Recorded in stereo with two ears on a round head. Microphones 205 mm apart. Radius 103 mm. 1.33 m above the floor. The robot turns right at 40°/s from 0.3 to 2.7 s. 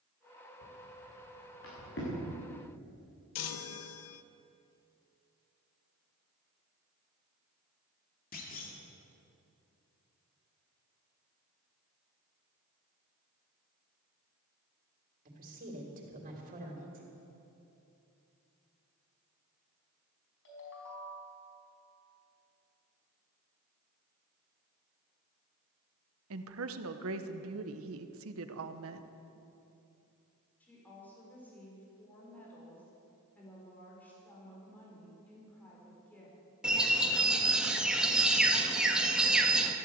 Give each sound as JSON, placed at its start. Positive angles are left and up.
{"t": 0.6, "sound": "footsteps", "side_deg": 75, "distance_m": 7.5}
{"t": 3.4, "sound": "a chime", "side_deg": 70, "distance_m": 0.7}
{"t": 8.3, "sound": "a clunk", "side_deg": 40, "distance_m": 2.5}
{"t": 15.2, "sound": "a woman speaking", "side_deg": -35, "distance_m": 3.5}
{"t": 20.4, "sound": "a ringtone", "side_deg": 60, "distance_m": 4.5}
{"t": 26.3, "sound": "a woman speaking", "side_deg": -65, "distance_m": 1.1}
{"t": 30.6, "sound": "a woman speaking", "side_deg": 10, "distance_m": 4.5}
{"t": 36.6, "sound": "a bird", "side_deg": -5, "distance_m": 1.3}